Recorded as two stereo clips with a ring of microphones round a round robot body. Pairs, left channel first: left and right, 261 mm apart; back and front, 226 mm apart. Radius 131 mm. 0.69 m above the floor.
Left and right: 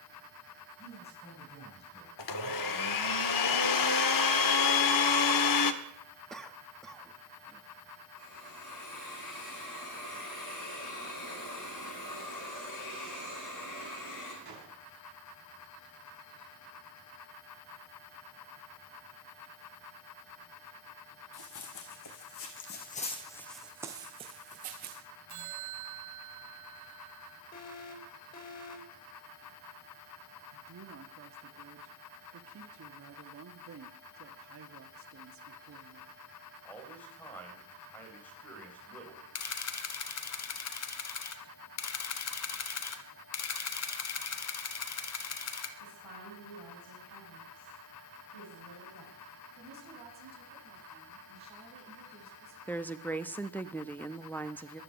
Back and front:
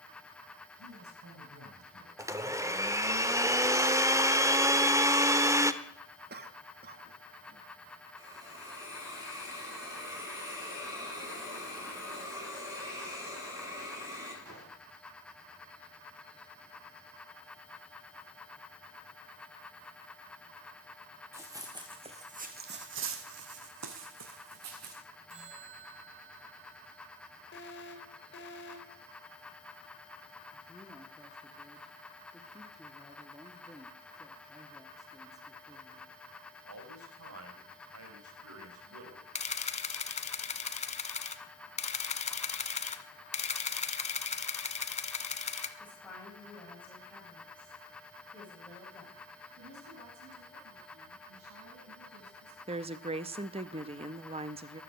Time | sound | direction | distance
0.8 | a man speaking | 20° left | 6 m
2.2 | a blender | 80° left | 1.1 m
6.3 | a cough | straight ahead | 1.4 m
8.2 | a hiss | 80° left | 8 m
14.4 | a gunshot | 40° right | 6.5 m
21.3 | running footsteps | 80° left | 2.5 m
25.3 | a bell | 65° right | 1.8 m
27.5 | an alarm | 145° left | 3.5 m
30.5 | a woman speaking | 85° right | 1.3 m
36.6 | a man speaking | 5° left | 4.5 m
39.4 | a camera shutter | 120° left | 1.4 m
45.8 | a woman speaking | 95° left | 4.5 m
49.6 | a woman speaking | 20° right | 7 m
52.7 | a woman speaking | 15° left | 0.7 m